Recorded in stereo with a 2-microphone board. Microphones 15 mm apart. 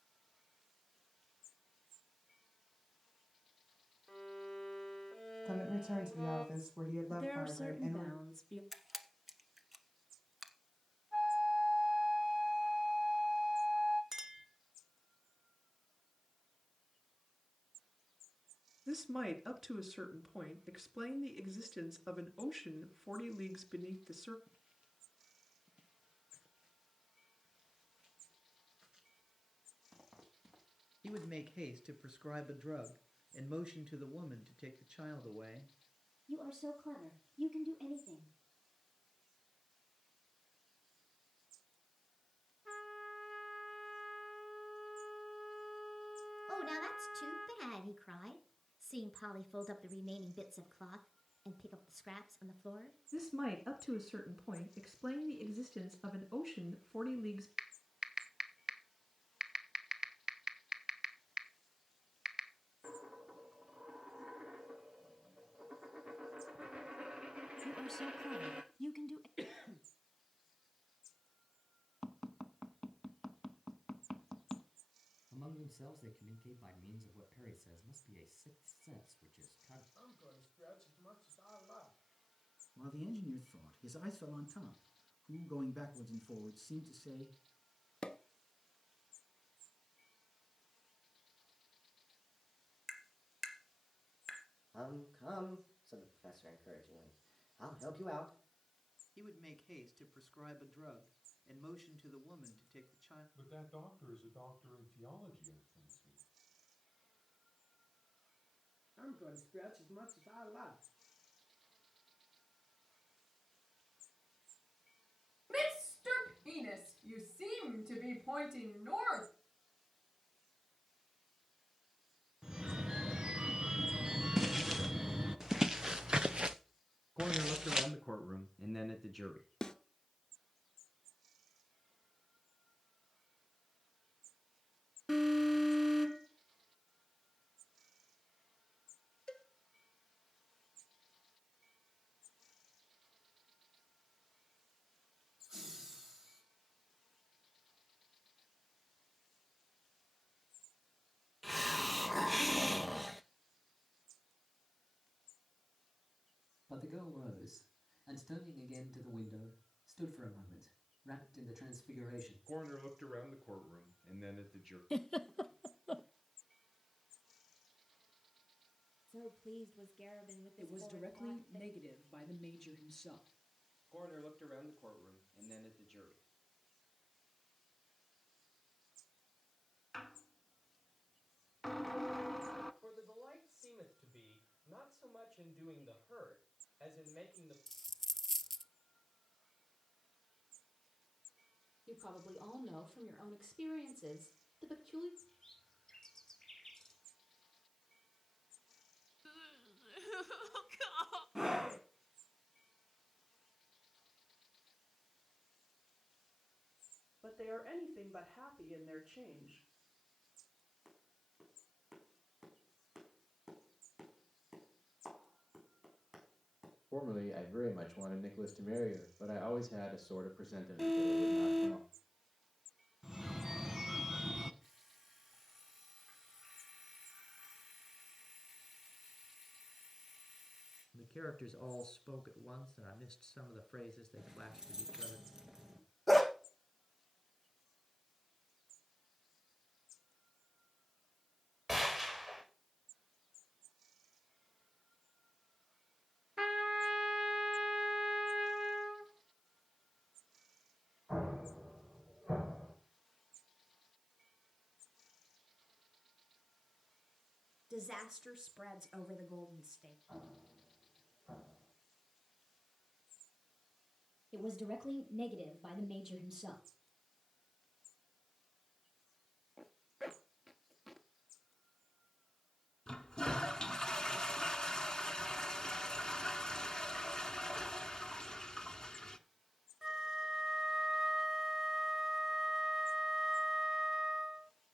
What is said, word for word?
Clement returned to the office where he had left Margaret. There are certain bounds. Be- This might, up to a certain point, explain the existence of an ocean forty leagues beneath the surface. He would make haste to prescribe a drug and motion to the woman to take the child away. You are so clever. You can do anything. Oh, now that's too bad, he cried, seeing Polly fold up the remaining bits of cloth and pick up the scraps on the floor. This might, up to a certain point, explain the existence of an ocean forty leagues... You are so clever. You can do it. Among themselves, they communicate by means of what Perry says must be a sixth sense, which is kind of... I'm going to stretch as much as I like. While the engineer thought, his eyes fell on Tom, who, going backwards and forwards, seemed to say... Come, come, said the professor encouragingly. I'll help you out. He would make haste to prescribe a drug and motion to the woman to take the child. But that doctor is a doctor in theology, I fancy. I'm going to stretch as much as I like. Mister Penis, you seem to be pointing north. Coroner looked around the courtroom and then at the jury. But the girl rose, and turning again to the window, stood for a moment, wrapped in the transfiguration. Coroner looked around the courtroom, and then at the jury. So pleased was Garabin with this. It was directly negative by the major himself. Coroner looked around the courtroom, and then at the jury. For the delight seemeth to be, not so much in doing the hurt, as in making the... You probably all know from your own experiences the peculiar... But they are anything but happy in their change. Formerly, I very much wanted Nicholas to marry her, but I always had a sort of presentiment that it would not come off. The characters all spoke at once, and I missed some of the phrases they flashed at each other. Disaster spreads over the Golden State. It was directly negative by the major himself.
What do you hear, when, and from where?
4.1 s a violin: 10° left (ahead or behind), 2.5 m
5.5 s a woman speaking: 60° right (ahead or behind), 5.5 m
7.1 s a woman speaking: 20° left (ahead or behind), 2.5 m
8.7 s a camera shutter: 15° right (ahead or behind), 1.2 m
11.1 s a flute: 55° right (ahead or behind), 2.5 m
14.1 s a clink: 25° right (ahead or behind), 1.8 m
18.9 s a woman speaking: 25° right (ahead or behind), 2.5 m
24.5 s footsteps: 80° right, 2 m; by 31.3 s 45° right (ahead or behind), 5.5 m
31.0 s a man speaking: 60° right (ahead or behind), 2.0 m
36.3 s a woman speaking: 35° right (ahead or behind), 4.5 m
42.6 s a trumpet: 5° left (ahead or behind), 1.3 m
46.5 s a woman speaking: 5° right (ahead or behind), 2.5 m
53.1 s a woman speaking: 20° right (ahead or behind), 1.8 m
57.6 s typing on a keyboard: 45° right (ahead or behind), 1.1 m
62.8 s a dropped coin: 80° right, 1.6 m
67.6 s a woman speaking: 15° left (ahead or behind), 1.0 m
69.4 s a cough: 20° right (ahead or behind), 3 m
72.0 s tapping: 20° left (ahead or behind), 0.9 m
75.3 s a man speaking: 10° right (ahead or behind), 3.5 m
80.0 s a man speaking: 20° left (ahead or behind), 6 m
82.8 s a man speaking: centre (ahead or behind), 2 m
88.0 s a pop: 65° left (ahead or behind), 0.7 m
92.9 s tapping: 5° right (ahead or behind), 3 m
94.7 s a man speaking: 5° right (ahead or behind), 5 m
99.2 s a man speaking: centre (ahead or behind), 1.7 m
103.3 s a man speaking: 25° left (ahead or behind), 5.5 m
109.0 s a man speaking: 25° right (ahead or behind), 2.5 m
115.5 s a shout: 45° right (ahead or behind), 7.5 m
122.4 s a phone ringing: 55° right (ahead or behind), 1.1 m
124.4 s footsteps: 10° right (ahead or behind), 2 m; by 127.9 s 45° right (ahead or behind), 1.8 m
127.2 s a man speaking: 15° right (ahead or behind), 1.3 m
129.6 s a snare drum: 40° left (ahead or behind), 0.9 m
135.1 s an alarm: 20° right (ahead or behind), 2 m
139.3 s a cowbell: 40° left (ahead or behind), 1.9 m
145.4 s laughter: 45° right (ahead or behind), 8.5 m
151.4 s a hiss: 5° right (ahead or behind), 0.7 m
156.7 s a man speaking: 25° right (ahead or behind), 8.5 m
162.5 s a man speaking: 30° right (ahead or behind), 3.5 m
164.9 s a giggle: 30° left (ahead or behind), 0.8 m
169.1 s a woman speaking: 5° right (ahead or behind), 4 m
170.6 s a woman speaking: 10° left (ahead or behind), 3 m
173.9 s a man speaking: 5° left (ahead or behind), 4 m
179.9 s a squeak: 10° left (ahead or behind), 0.9 m
182.8 s a man speaking: 35° right (ahead or behind), 9 m
187.7 s a dropped coin: 15° left (ahead or behind), 0.8 m
191.9 s a woman speaking: 35° right (ahead or behind), 4.5 m
195.2 s a bird: 35° left (ahead or behind), 5 m
199.2 s crying: centre (ahead or behind), 0.6 m
201.3 s a scream: 30° right (ahead or behind), 1.4 m
207.2 s a woman speaking: 50° right (ahead or behind), 9.5 m
210.8 s a clap: 25° right (ahead or behind), 7.5 m
216.9 s a man speaking: 5° right (ahead or behind), 6.5 m
220.8 s an alarm: 20° right (ahead or behind), 5.5 m
223.0 s a phone ringing: 25° right (ahead or behind), 1.0 m
224.6 s an alarm clock: 35° right (ahead or behind), 6.5 m
230.9 s a man speaking: 40° left (ahead or behind), 3 m
234.2 s keys jangling: 40° right (ahead or behind), 1.9 m
236.1 s a dog barking: 5° right (ahead or behind), 3 m
241.7 s a gunshot: 25° right (ahead or behind), 6 m
246.4 s a trumpet: 40° right (ahead or behind), 2.5 m
251.1 s an explosion: 70° right (ahead or behind), 5 m
257.7 s a woman speaking: 40° right (ahead or behind), 3 m
260.1 s an explosion: 30° right (ahead or behind), 8.5 m
264.3 s a woman speaking: 45° right (ahead or behind), 5 m
269.6 s a zipper: centre (ahead or behind), 1.1 m
272.9 s a toilet flushing: 45° left (ahead or behind), 1.0 m
279.8 s a flute: 35° right (ahead or behind), 0.6 m